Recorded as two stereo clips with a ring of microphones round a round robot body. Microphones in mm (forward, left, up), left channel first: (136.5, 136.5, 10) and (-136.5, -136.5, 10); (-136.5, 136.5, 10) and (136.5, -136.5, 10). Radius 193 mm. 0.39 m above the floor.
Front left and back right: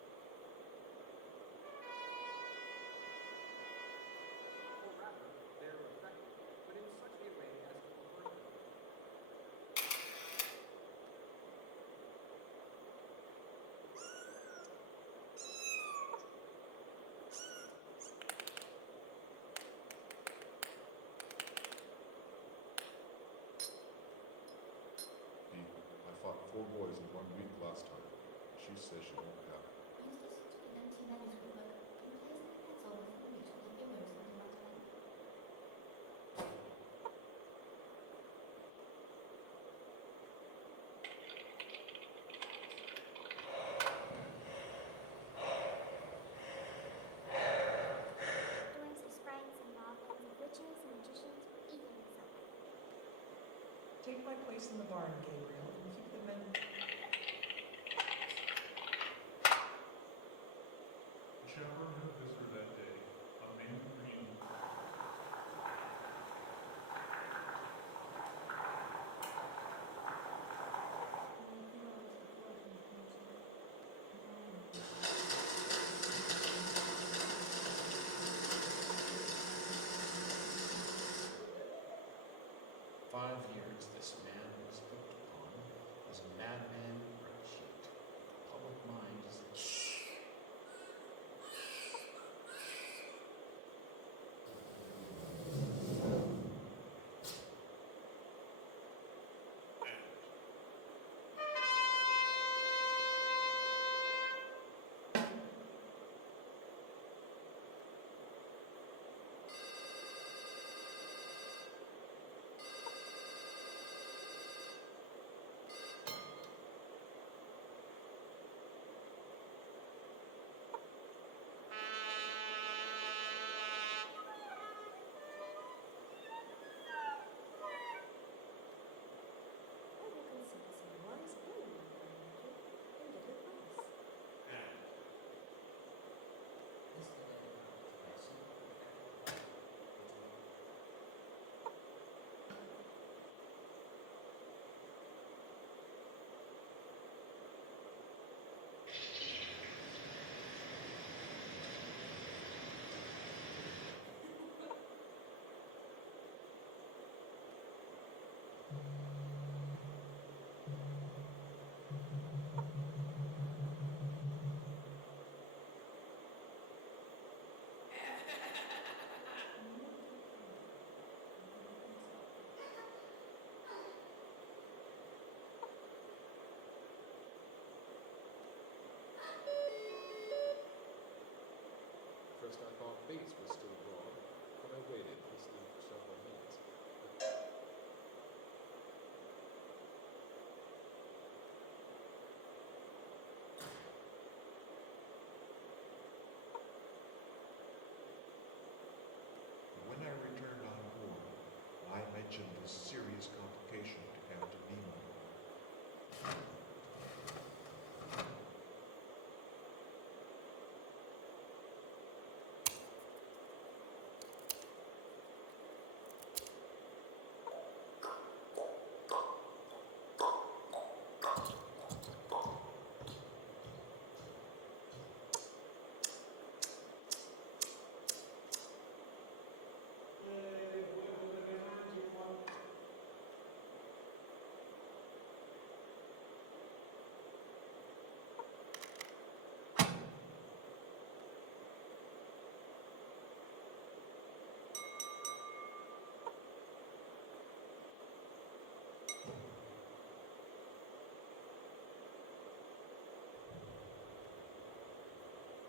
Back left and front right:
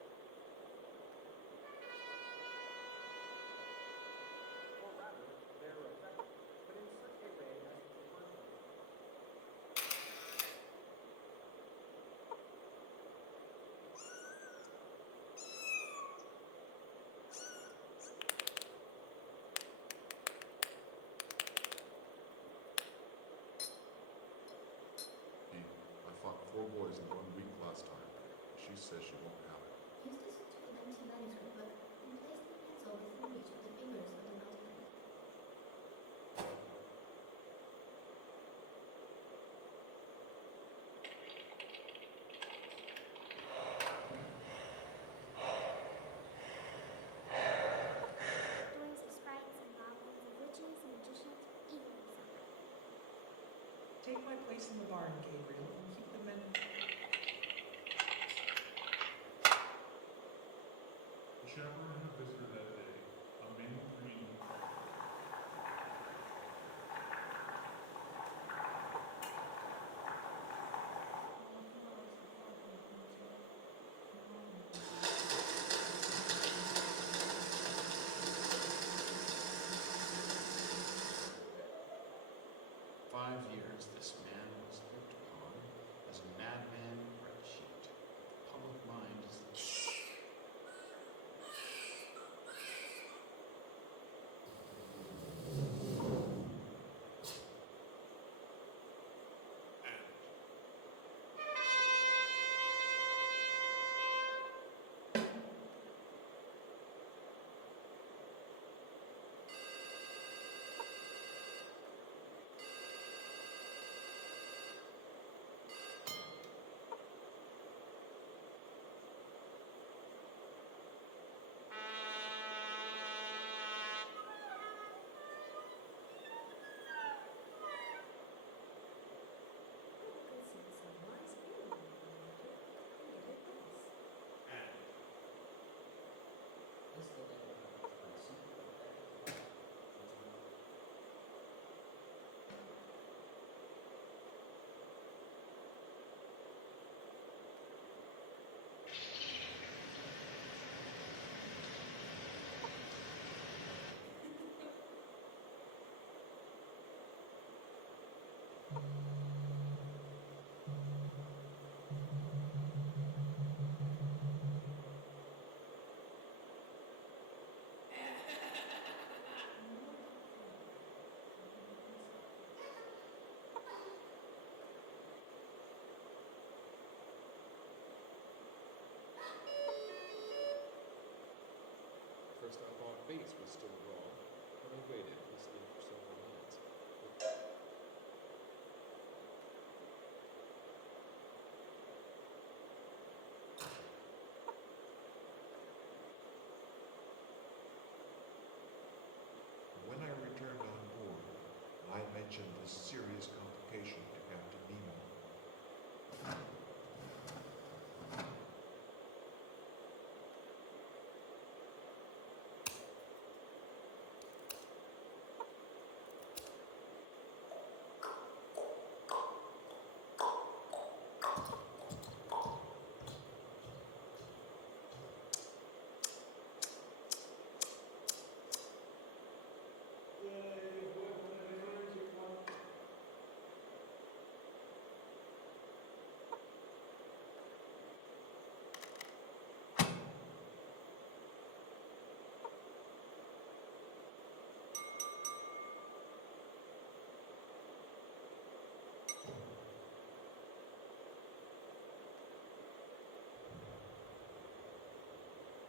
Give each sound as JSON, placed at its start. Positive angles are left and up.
{"t": 1.6, "sound": "a trumpet", "azimuth_deg": -40, "distance_m": 3.5}
{"t": 4.8, "sound": "a man speaking", "azimuth_deg": -125, "distance_m": 1.0}
{"t": 9.8, "sound": "a camera shutter", "azimuth_deg": 80, "distance_m": 1.5}
{"t": 13.9, "sound": "a cat meowing", "azimuth_deg": 160, "distance_m": 1.1}
{"t": 18.2, "sound": "tapping", "azimuth_deg": 140, "distance_m": 0.5}
{"t": 23.6, "sound": "a clink", "azimuth_deg": 170, "distance_m": 1.0}
{"t": 25.5, "sound": "a man speaking", "azimuth_deg": -20, "distance_m": 1.0}
{"t": 30.0, "sound": "a woman speaking", "azimuth_deg": 75, "distance_m": 3.0}
{"t": 36.4, "sound": "a whoosh", "azimuth_deg": -35, "distance_m": 1.8}
{"t": 41.0, "sound": "typing on a keyboard", "azimuth_deg": -110, "distance_m": 1.1}
{"t": 43.4, "sound": "breathing", "azimuth_deg": 0, "distance_m": 1.9}
{"t": 48.7, "sound": "a woman speaking", "azimuth_deg": -45, "distance_m": 0.8}
{"t": 54.0, "sound": "a woman speaking", "azimuth_deg": -55, "distance_m": 1.9}
{"t": 56.5, "sound": "typing on a keyboard", "azimuth_deg": 5, "distance_m": 0.6}
{"t": 61.4, "sound": "a man speaking", "azimuth_deg": 20, "distance_m": 3.5}
{"t": 64.4, "sound": "boiling", "azimuth_deg": 125, "distance_m": 3.0}
{"t": 71.4, "sound": "a woman speaking", "azimuth_deg": -80, "distance_m": 3.0}
{"t": 74.7, "sound": "a blender", "azimuth_deg": -25, "distance_m": 2.0}
{"t": 81.4, "sound": "a giggle", "azimuth_deg": 115, "distance_m": 6.0}
{"t": 83.1, "sound": "a man speaking", "azimuth_deg": -55, "distance_m": 1.6}
{"t": 89.5, "sound": "a baby crying", "azimuth_deg": -65, "distance_m": 4.5}
{"t": 94.5, "sound": "tape being pulled", "azimuth_deg": 35, "distance_m": 4.0}
{"t": 99.8, "sound": "a man speaking", "azimuth_deg": -70, "distance_m": 1.4}
{"t": 101.4, "sound": "a trumpet", "azimuth_deg": 25, "distance_m": 2.0}
{"t": 105.2, "sound": "a snare drum", "azimuth_deg": -105, "distance_m": 1.0}
{"t": 109.5, "sound": "a ringtone", "azimuth_deg": -20, "distance_m": 3.0}
{"t": 116.0, "sound": "a bell", "azimuth_deg": -85, "distance_m": 1.7}
{"t": 121.7, "sound": "a trumpet", "azimuth_deg": -125, "distance_m": 0.9}
{"t": 124.2, "sound": "a violin", "azimuth_deg": -45, "distance_m": 0.5}
{"t": 130.0, "sound": "a woman speaking", "azimuth_deg": 155, "distance_m": 1.2}
{"t": 134.5, "sound": "a man speaking", "azimuth_deg": 130, "distance_m": 5.0}
{"t": 136.9, "sound": "a man speaking", "azimuth_deg": 55, "distance_m": 2.5}
{"t": 139.3, "sound": "a gunshot", "azimuth_deg": 65, "distance_m": 1.0}
{"t": 142.5, "sound": "a snare drum", "azimuth_deg": 150, "distance_m": 1.7}
{"t": 148.9, "sound": "a bird", "azimuth_deg": 125, "distance_m": 3.0}
{"t": 154.0, "sound": "laughter", "azimuth_deg": -60, "distance_m": 3.0}
{"t": 158.5, "sound": "a phone buzzing", "azimuth_deg": -15, "distance_m": 5.5}
{"t": 167.9, "sound": "laughter", "azimuth_deg": 25, "distance_m": 2.5}
{"t": 169.6, "sound": "a woman speaking", "azimuth_deg": 100, "distance_m": 3.0}
{"t": 172.6, "sound": "a gasp", "azimuth_deg": -25, "distance_m": 4.0}
{"t": 179.5, "sound": "a doorbell", "azimuth_deg": -55, "distance_m": 1.5}
{"t": 182.3, "sound": "a man speaking", "azimuth_deg": -15, "distance_m": 0.8}
{"t": 187.2, "sound": "a cowbell", "azimuth_deg": 25, "distance_m": 2.5}
{"t": 193.6, "sound": "a gunshot", "azimuth_deg": -40, "distance_m": 1.0}
{"t": 199.8, "sound": "a man speaking", "azimuth_deg": 0, "distance_m": 1.2}
{"t": 206.1, "sound": "a drawer", "azimuth_deg": 55, "distance_m": 0.7}
{"t": 212.7, "sound": "scissors", "azimuth_deg": -140, "distance_m": 0.8}
{"t": 217.5, "sound": "ticking", "azimuth_deg": 120, "distance_m": 3.0}
{"t": 221.4, "sound": "footsteps", "azimuth_deg": -120, "distance_m": 0.8}
{"t": 225.3, "sound": "ticking", "azimuth_deg": 155, "distance_m": 0.9}
{"t": 230.2, "sound": "laughter", "azimuth_deg": 25, "distance_m": 3.5}
{"t": 232.5, "sound": "chopping", "azimuth_deg": 105, "distance_m": 1.7}
{"t": 238.7, "sound": "a rattle", "azimuth_deg": 180, "distance_m": 0.6}
{"t": 244.7, "sound": "a clink", "azimuth_deg": -85, "distance_m": 1.4}
{"t": 249.2, "sound": "a whoosh", "azimuth_deg": -65, "distance_m": 5.0}
{"t": 253.3, "sound": "an explosion", "azimuth_deg": 45, "distance_m": 1.1}